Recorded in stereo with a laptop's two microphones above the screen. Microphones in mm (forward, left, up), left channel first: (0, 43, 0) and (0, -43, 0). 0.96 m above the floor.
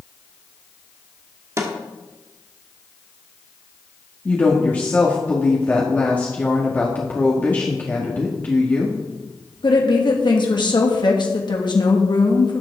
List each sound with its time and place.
1.6 s a snare drum: 35° right (ahead or behind), 1.1 m
4.2 s a woman speaking: 20° left (ahead or behind), 1.7 m
9.6 s a woman speaking: 60° left (ahead or behind), 1.6 m